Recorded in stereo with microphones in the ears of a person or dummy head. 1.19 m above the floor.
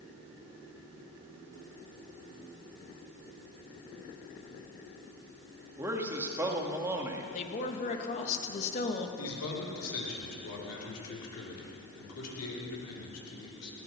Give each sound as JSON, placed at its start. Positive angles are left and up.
{"t": 5.8, "sound": "a man speaking", "side_deg": -15, "distance_m": 1.7}
{"t": 7.3, "sound": "a woman speaking", "side_deg": 40, "distance_m": 1.5}
{"t": 9.2, "sound": "a man speaking", "side_deg": 85, "distance_m": 3.5}